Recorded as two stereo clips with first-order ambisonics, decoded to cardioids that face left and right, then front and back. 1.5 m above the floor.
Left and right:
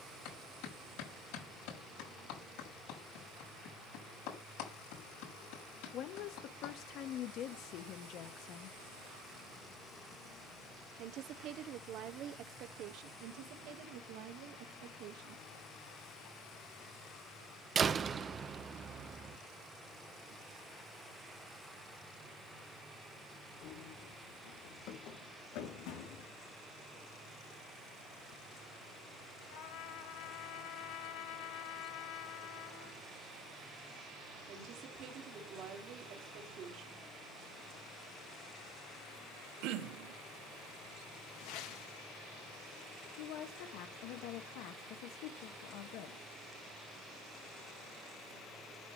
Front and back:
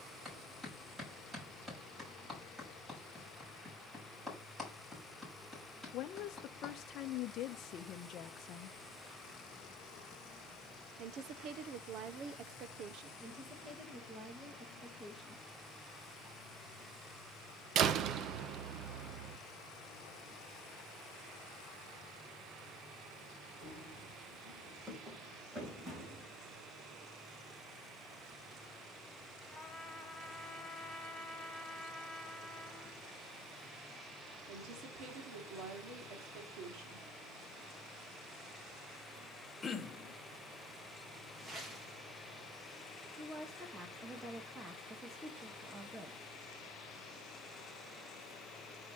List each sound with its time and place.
0.2 s a clap: 100° left, 7 m
5.9 s a woman speaking: 50° left, 1.0 m
11.0 s a woman speaking: 135° right, 0.9 m
13.2 s a woman speaking: 105° right, 1.6 m
17.8 s a door slam: 150° right, 0.6 m
23.6 s running footsteps: 120° left, 4.5 m; by 26.3 s 105° left, 6 m
29.5 s a trumpet: 105° left, 7 m
34.5 s a woman speaking: 135° right, 4.5 m
39.6 s throat clearing: 80° right, 1.4 m
41.4 s a whoosh: 110° left, 2 m
43.2 s a woman speaking: 100° left, 1.4 m